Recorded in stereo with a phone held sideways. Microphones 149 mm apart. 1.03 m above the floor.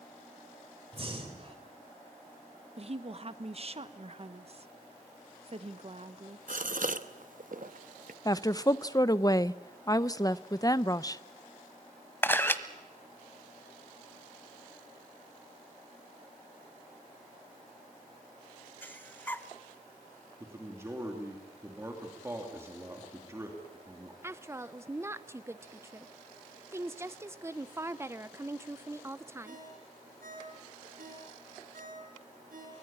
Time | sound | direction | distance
0.9 | breathing | 40° right (ahead or behind) | 3.5 m
2.8 | a woman speaking | 45° right (ahead or behind) | 1.0 m
6.5 | a gasp | 65° right (ahead or behind) | 0.8 m
8.2 | a woman speaking | 25° left (ahead or behind) | 0.5 m
12.2 | a camera shutter | 15° left (ahead or behind) | 0.9 m
18.8 | breathing | 15° left (ahead or behind) | 0.8 m
20.4 | a man speaking | 20° right (ahead or behind) | 2.5 m
24.2 | a woman speaking | 20° right (ahead or behind) | 0.6 m
29.4 | a ringtone | 70° right (ahead or behind) | 6 m